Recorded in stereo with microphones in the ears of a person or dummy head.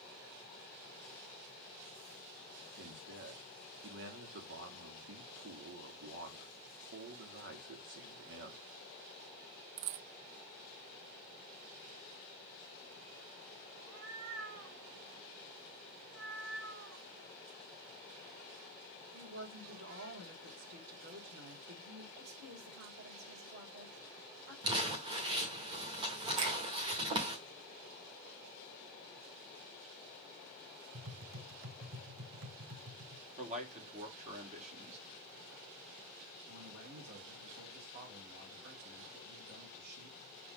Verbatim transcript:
Instead, he landed at the bottom of a deep pool of water, cold as ice it seemed to him. He wasn't at all in a good state to go tonight, did he? Excuse the confidence, Miss Walker. Her life had dwarfed her ambitions. When the rain is over, the sheep is following all the birds and you don't the sheep.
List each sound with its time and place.
2.8 s a man speaking: 60° right (ahead or behind), 2 m
9.8 s a dropped coin: 45° right (ahead or behind), 0.7 m
13.8 s a cat meowing: 80° right, 2.0 m
19.1 s a woman speaking: 75° right (ahead or behind), 3 m
22.1 s a woman speaking: 60° right (ahead or behind), 5 m
24.6 s crumpling: 25° right (ahead or behind), 1.1 m
26.4 s a finger snap: 85° right, 4.5 m
30.9 s tapping: 60° right (ahead or behind), 1.5 m
33.4 s a man speaking: 45° right (ahead or behind), 2.5 m
36.5 s a man speaking: 65° right (ahead or behind), 4.5 m